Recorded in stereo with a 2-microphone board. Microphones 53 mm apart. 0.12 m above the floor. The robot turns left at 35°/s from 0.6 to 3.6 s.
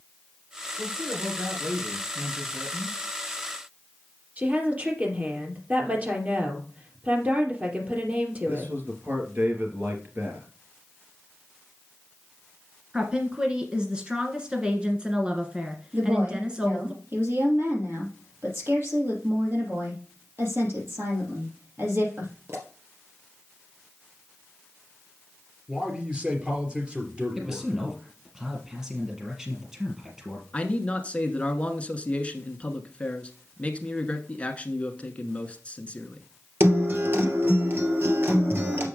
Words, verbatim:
Consider what that weight is, Mister Sutton. She has a trick in hand, that much I know, but I'm darned if I can put a name to it. This was the part David liked best. Propinquity is the strongest of agents in a love affair, the and boy, in Dennis Old... He was a young man now, but scarcely looked more than a boy, assented silently, as if... A... Why do you say politics are dirty work? It was soon over, the cloud passing in the direction of the turnpike toward... I need not say that our long association in public affairs makes me regret the action you have taken most sincerely.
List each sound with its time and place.
0.8 s a man speaking: 15° left, 2.5 m; by 3.0 s 60° right, 2.5 m
4.4 s a woman speaking: 30° right (ahead or behind), 2.5 m
8.4 s a man speaking: 40° right (ahead or behind), 2.5 m
12.9 s a woman speaking: 15° right (ahead or behind), 1.6 m
15.9 s a woman speaking: 50° right (ahead or behind), 3.5 m
22.5 s a pop: 55° right (ahead or behind), 2.5 m
25.7 s a man speaking: 20° right (ahead or behind), 3 m
27.4 s a man speaking: 10° right (ahead or behind), 3 m
30.5 s a man speaking: 25° left (ahead or behind), 1.1 m
36.6 s a guitar: 45° right (ahead or behind), 1.8 m